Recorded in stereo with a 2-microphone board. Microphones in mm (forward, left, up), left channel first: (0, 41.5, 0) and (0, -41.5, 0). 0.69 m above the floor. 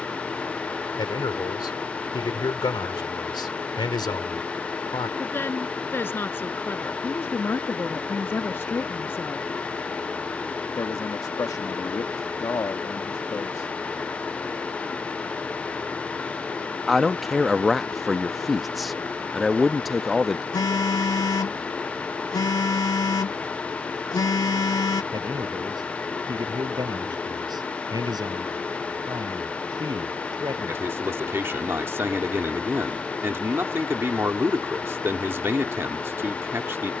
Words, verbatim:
At intervals, he could hear God's voice and his own But quietly. then, there's not so clever. It is remarkable that things ever straighten themselves. There was an expression of a whipped dog on his face. I don't care a rap for your feats, and I wouldn't take all the At intervals, he could hear God's voice and his own high, clear At treble. his solicitation, I sang it again and again, and nothing could be more ludicrous than his vain attempt to catch the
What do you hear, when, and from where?
1.0 s a man speaking: 70° left (ahead or behind)
5.2 s a woman speaking: 30° left (ahead or behind)
7.0 s a woman speaking: 30° left (ahead or behind)
10.8 s a man speaking: 45° left (ahead or behind)
16.9 s a man speaking: centre (ahead or behind)
20.5 s a phone buzzing: 55° left (ahead or behind)
25.1 s a man speaking: 60° right (ahead or behind)
30.7 s a man speaking: 30° right (ahead or behind)